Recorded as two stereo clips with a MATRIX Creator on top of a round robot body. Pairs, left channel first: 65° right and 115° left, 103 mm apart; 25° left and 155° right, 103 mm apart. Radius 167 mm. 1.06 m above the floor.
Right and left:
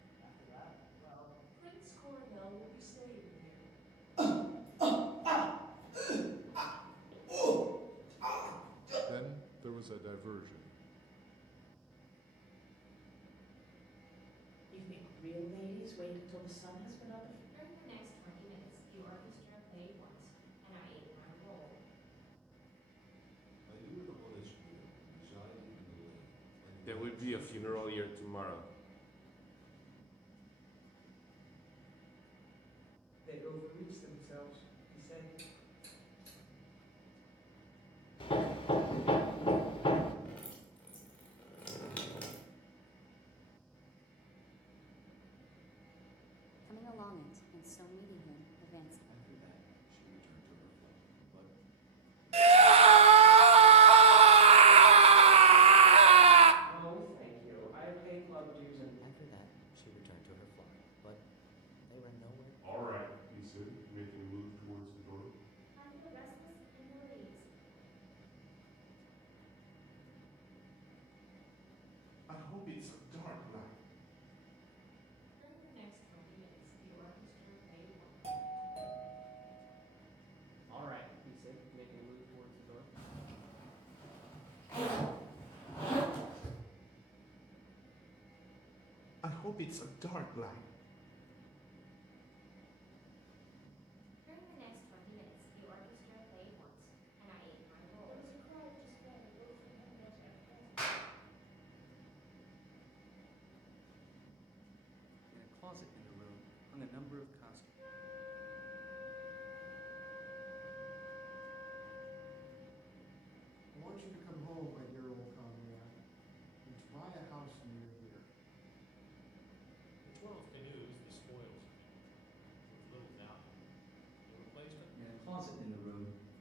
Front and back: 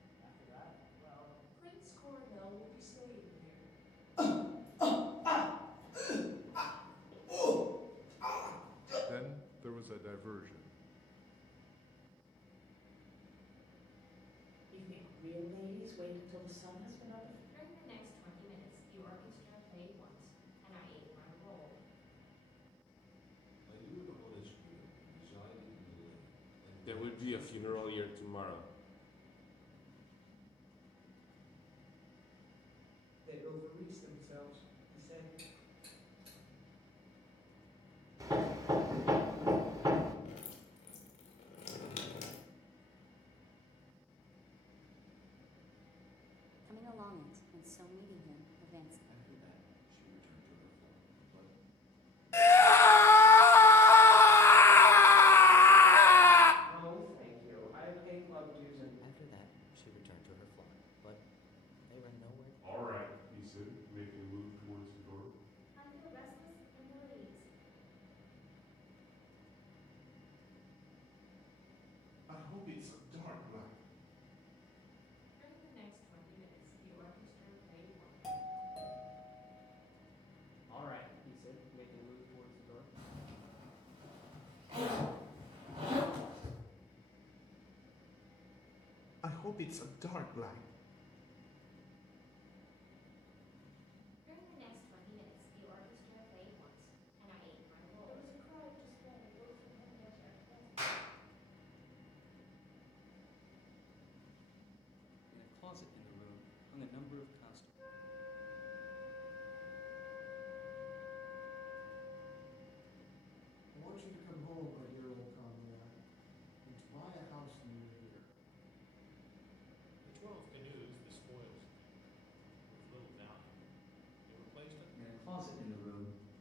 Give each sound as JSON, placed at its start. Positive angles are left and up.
{"t": 0.2, "sound": "a man speaking", "azimuth_deg": 160, "distance_m": 3.5}
{"t": 1.5, "sound": "a woman speaking", "azimuth_deg": 85, "distance_m": 2.5}
{"t": 4.2, "sound": "a shout", "azimuth_deg": 90, "distance_m": 2.5}
{"t": 9.1, "sound": "a man speaking", "azimuth_deg": 135, "distance_m": 0.6}
{"t": 14.7, "sound": "a woman speaking", "azimuth_deg": -165, "distance_m": 3.5}
{"t": 17.5, "sound": "a woman speaking", "azimuth_deg": 100, "distance_m": 4.0}
{"t": 23.7, "sound": "a man speaking", "azimuth_deg": 65, "distance_m": 2.5}
{"t": 26.9, "sound": "a man speaking", "azimuth_deg": 0, "distance_m": 0.6}
{"t": 33.2, "sound": "a woman speaking", "azimuth_deg": -145, "distance_m": 3.0}
{"t": 35.4, "sound": "chewing", "azimuth_deg": 170, "distance_m": 3.5}
{"t": 38.2, "sound": "hammering", "azimuth_deg": -100, "distance_m": 0.7}
{"t": 40.2, "sound": "dripping", "azimuth_deg": 10, "distance_m": 0.6}
{"t": 46.6, "sound": "a woman speaking", "azimuth_deg": -110, "distance_m": 0.8}
{"t": 49.1, "sound": "a man speaking", "azimuth_deg": 155, "distance_m": 1.4}
{"t": 52.3, "sound": "a scream", "azimuth_deg": 90, "distance_m": 0.6}
{"t": 56.6, "sound": "a woman speaking", "azimuth_deg": 170, "distance_m": 3.0}
{"t": 59.0, "sound": "a man speaking", "azimuth_deg": -20, "distance_m": 0.6}
{"t": 62.6, "sound": "a man speaking", "azimuth_deg": 155, "distance_m": 3.0}
{"t": 65.8, "sound": "a woman speaking", "azimuth_deg": 115, "distance_m": 3.0}
{"t": 72.3, "sound": "a man speaking", "azimuth_deg": -155, "distance_m": 1.7}
{"t": 75.4, "sound": "a woman speaking", "azimuth_deg": 100, "distance_m": 3.5}
{"t": 78.2, "sound": "a doorbell", "azimuth_deg": 110, "distance_m": 2.5}
{"t": 80.7, "sound": "a man speaking", "azimuth_deg": 75, "distance_m": 0.9}
{"t": 83.0, "sound": "a zipper", "azimuth_deg": -135, "distance_m": 3.0}
{"t": 89.2, "sound": "a man speaking", "azimuth_deg": -20, "distance_m": 0.7}
{"t": 94.3, "sound": "a woman speaking", "azimuth_deg": -175, "distance_m": 2.5}
{"t": 98.1, "sound": "a woman speaking", "azimuth_deg": 105, "distance_m": 3.5}
{"t": 100.8, "sound": "a clap", "azimuth_deg": -145, "distance_m": 2.5}
{"t": 105.3, "sound": "a man speaking", "azimuth_deg": 45, "distance_m": 0.6}
{"t": 107.8, "sound": "a flute", "azimuth_deg": 115, "distance_m": 2.0}
{"t": 113.7, "sound": "a man speaking", "azimuth_deg": 30, "distance_m": 1.8}
{"t": 120.0, "sound": "a man speaking", "azimuth_deg": -115, "distance_m": 1.0}
{"t": 125.0, "sound": "a man speaking", "azimuth_deg": 120, "distance_m": 1.6}